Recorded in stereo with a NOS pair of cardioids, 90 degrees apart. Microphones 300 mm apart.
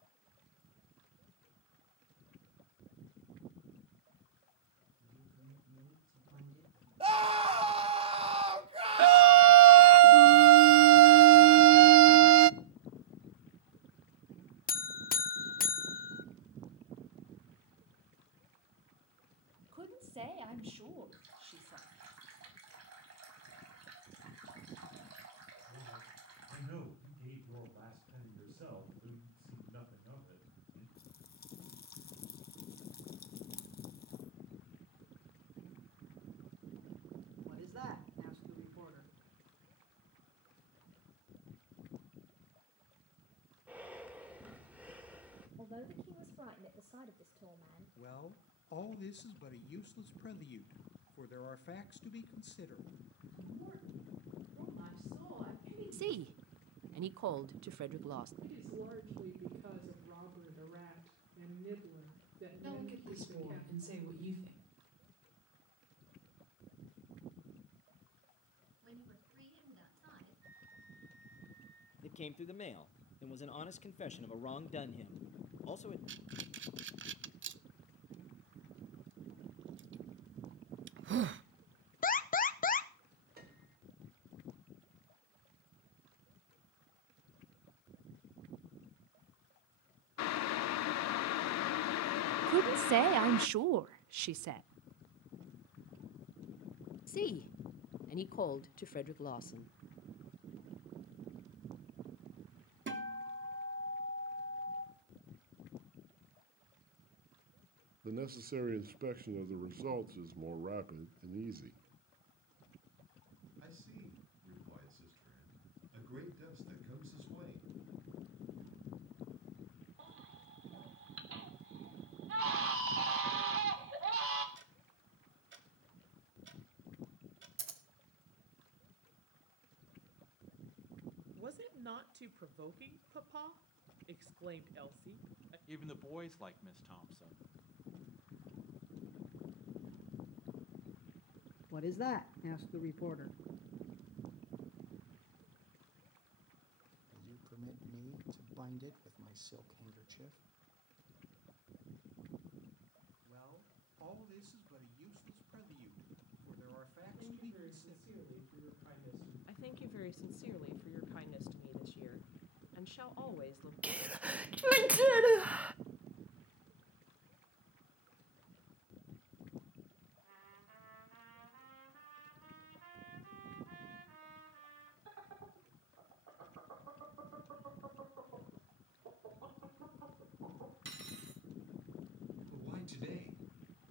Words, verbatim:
I'm sure, she said. Well, I know you gave your last penny yourself, though you'd seen nothing of it. What is that? Asked the reporter. Although the king was frightened at the sight of this tall man. Well, all this is but a useless prelude, for there are facts to be considered. See, and he called to Frederick Lawson. It is largely because of Robber the Rat and Nibbler that no one get this war and say what you think. When you were free and without ties. It came through the mail and was an honest confession of a wrong done him. Also, it. Couldn't say, I'm sure, she said. See, and he called to Frederick Lawson. The necessary inspection of the results is more rapid and easy. I see, replied Sister Anne. A great dust that comes this way. Was it not too provoking, Papa? Exclaimed Elsie. Even the boys like Miss Thompson. What is that? Asked the reporter. Will you permit me to bind it with my silk handkerchief? Well, all this is but a useless prelude, for there are facts to be considered. I thank you very sincerely for your kindness to me this year, and shall always look forward.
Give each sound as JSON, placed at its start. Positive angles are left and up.
{"t": 5.0, "sound": "a man speaking", "azimuth_deg": -45, "distance_m": 8.5}
{"t": 7.0, "sound": "a scream", "azimuth_deg": -20, "distance_m": 2.5}
{"t": 9.0, "sound": "a scream", "azimuth_deg": -70, "distance_m": 0.6}
{"t": 14.7, "sound": "a buzzer", "azimuth_deg": 30, "distance_m": 0.8}
{"t": 19.7, "sound": "a woman speaking", "azimuth_deg": -20, "distance_m": 3.5}
{"t": 21.1, "sound": "a running tap", "azimuth_deg": -55, "distance_m": 6.5}
{"t": 25.7, "sound": "a man speaking", "azimuth_deg": -45, "distance_m": 7.5}
{"t": 30.9, "sound": "a pop", "azimuth_deg": 30, "distance_m": 1.5}
{"t": 37.5, "sound": "a man speaking", "azimuth_deg": -55, "distance_m": 5.5}
{"t": 43.7, "sound": "breathing", "azimuth_deg": -5, "distance_m": 2.5}
{"t": 45.6, "sound": "a man speaking", "azimuth_deg": -20, "distance_m": 2.0}
{"t": 48.0, "sound": "a man speaking", "azimuth_deg": 35, "distance_m": 1.6}
{"t": 53.3, "sound": "a woman speaking", "azimuth_deg": -50, "distance_m": 7.5}
{"t": 55.9, "sound": "a woman speaking", "azimuth_deg": -70, "distance_m": 0.8}
{"t": 58.4, "sound": "a woman speaking", "azimuth_deg": -40, "distance_m": 3.5}
{"t": 62.6, "sound": "a woman speaking", "azimuth_deg": -50, "distance_m": 8.0}
{"t": 68.8, "sound": "a woman speaking", "azimuth_deg": -45, "distance_m": 8.5}
{"t": 70.4, "sound": "a flute", "azimuth_deg": -50, "distance_m": 7.0}
{"t": 72.0, "sound": "a man speaking", "azimuth_deg": 25, "distance_m": 0.8}
{"t": 76.1, "sound": "breathing", "azimuth_deg": -40, "distance_m": 0.6}
{"t": 82.0, "sound": "an alarm", "azimuth_deg": 30, "distance_m": 1.1}
{"t": 83.4, "sound": "a piano", "azimuth_deg": -30, "distance_m": 3.0}
{"t": 90.2, "sound": "boiling", "azimuth_deg": 65, "distance_m": 0.6}
{"t": 92.5, "sound": "a woman speaking", "azimuth_deg": -70, "distance_m": 0.5}
{"t": 97.1, "sound": "a woman speaking", "azimuth_deg": 30, "distance_m": 0.7}
{"t": 102.9, "sound": "a guitar", "azimuth_deg": -40, "distance_m": 2.5}
{"t": 108.0, "sound": "a man speaking", "azimuth_deg": -30, "distance_m": 1.2}
{"t": 113.6, "sound": "a man speaking", "azimuth_deg": -40, "distance_m": 8.5}
{"t": 120.0, "sound": "a baby crying", "azimuth_deg": -45, "distance_m": 3.5}
{"t": 124.5, "sound": "ticking", "azimuth_deg": -40, "distance_m": 2.0}
{"t": 127.6, "sound": "scissors", "azimuth_deg": -60, "distance_m": 3.0}
{"t": 131.4, "sound": "a woman speaking", "azimuth_deg": -35, "distance_m": 1.3}
{"t": 135.7, "sound": "a woman speaking", "azimuth_deg": 0, "distance_m": 1.6}
{"t": 141.7, "sound": "a man speaking", "azimuth_deg": 30, "distance_m": 0.9}
{"t": 147.1, "sound": "a man speaking", "azimuth_deg": -15, "distance_m": 1.4}
{"t": 153.2, "sound": "a man speaking", "azimuth_deg": -50, "distance_m": 2.5}
{"t": 157.0, "sound": "a woman speaking", "azimuth_deg": -50, "distance_m": 6.0}
{"t": 159.5, "sound": "a woman speaking", "azimuth_deg": 60, "distance_m": 1.5}
{"t": 163.8, "sound": "a sneeze", "azimuth_deg": -5, "distance_m": 0.7}
{"t": 170.2, "sound": "a trumpet", "azimuth_deg": -50, "distance_m": 7.5}
{"t": 175.1, "sound": "laughter", "azimuth_deg": -65, "distance_m": 5.0}
{"t": 180.8, "sound": "cutlery clinking", "azimuth_deg": -40, "distance_m": 5.0}
{"t": 182.5, "sound": "a man speaking", "azimuth_deg": -40, "distance_m": 7.0}